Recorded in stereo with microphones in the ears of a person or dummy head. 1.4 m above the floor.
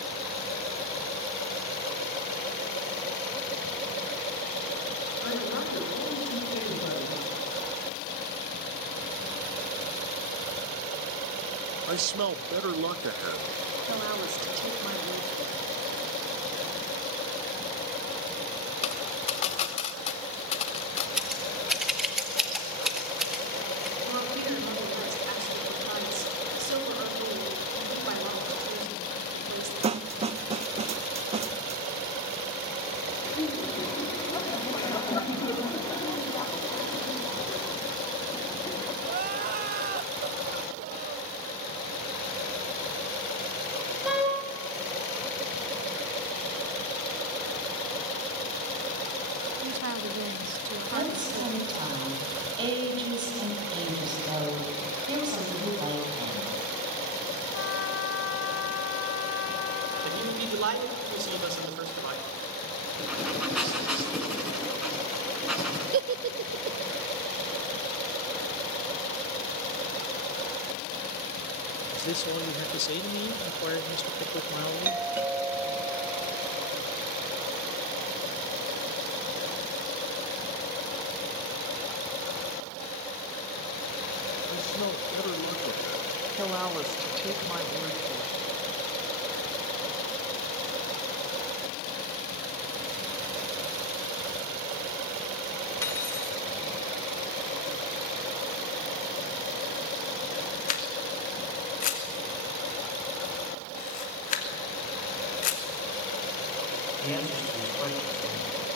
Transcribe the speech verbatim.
I smell better luck ahead. Tell Alice to take my word for it. While Peter and Mother Birds asked for the price, silver or gold, and if I want the crazy place them. Ages and ages ago, there was a little white hen. And you would be delighted to receive us in the first flight. Is this all you have to say to me? Inquired Mister Pickwick mildly. No, better look at it. Tell Alice to take my word for it. The answers to these questions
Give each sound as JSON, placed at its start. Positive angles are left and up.
{"t": 5.2, "sound": "a man speaking", "side_deg": 90, "distance_m": 6.5}
{"t": 11.9, "sound": "a man speaking", "side_deg": -75, "distance_m": 0.8}
{"t": 13.8, "sound": "a woman speaking", "side_deg": -85, "distance_m": 2.5}
{"t": 18.8, "sound": "a dropped coin", "side_deg": 35, "distance_m": 2.0}
{"t": 21.2, "sound": "scissors", "side_deg": 0, "distance_m": 1.8}
{"t": 24.1, "sound": "a woman speaking", "side_deg": -85, "distance_m": 5.0}
{"t": 29.8, "sound": "a snare drum", "side_deg": -25, "distance_m": 0.6}
{"t": 33.2, "sound": "laughter", "side_deg": 25, "distance_m": 3.0}
{"t": 39.0, "sound": "crying", "side_deg": -45, "distance_m": 1.0}
{"t": 44.0, "sound": "a car horn", "side_deg": -10, "distance_m": 8.5}
{"t": 49.6, "sound": "a woman speaking", "side_deg": -75, "distance_m": 1.8}
{"t": 50.9, "sound": "a woman speaking", "side_deg": -30, "distance_m": 9.5}
{"t": 57.5, "sound": "a trumpet", "side_deg": 75, "distance_m": 1.5}
{"t": 60.0, "sound": "a man speaking", "side_deg": -85, "distance_m": 4.0}
{"t": 63.0, "sound": "breathing", "side_deg": 0, "distance_m": 8.5}
{"t": 65.9, "sound": "a giggle", "side_deg": -45, "distance_m": 0.7}
{"t": 71.9, "sound": "a man speaking", "side_deg": 55, "distance_m": 1.0}
{"t": 74.8, "sound": "a doorbell", "side_deg": -15, "distance_m": 0.7}
{"t": 84.5, "sound": "a man speaking", "side_deg": 70, "distance_m": 2.0}
{"t": 86.3, "sound": "a woman speaking", "side_deg": 0, "distance_m": 2.0}
{"t": 95.8, "sound": "cutlery clinking", "side_deg": 10, "distance_m": 3.0}
{"t": 100.7, "sound": "a camera shutter", "side_deg": 50, "distance_m": 2.5}
{"t": 107.0, "sound": "a man speaking", "side_deg": 15, "distance_m": 7.5}